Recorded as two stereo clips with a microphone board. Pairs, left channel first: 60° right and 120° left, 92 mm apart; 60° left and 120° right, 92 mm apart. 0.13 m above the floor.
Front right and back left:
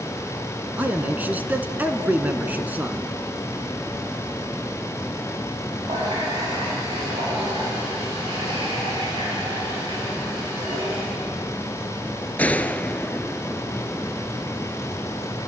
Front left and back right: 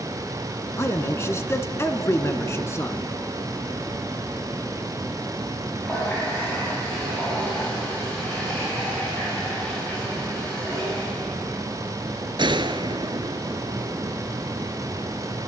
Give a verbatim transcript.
I am anxious that every member should sign.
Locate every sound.
0.8 s a man speaking: 70° left, 1.3 m
5.8 s a running tap: 140° left, 9.5 m
12.4 s a gunshot: 130° right, 0.8 m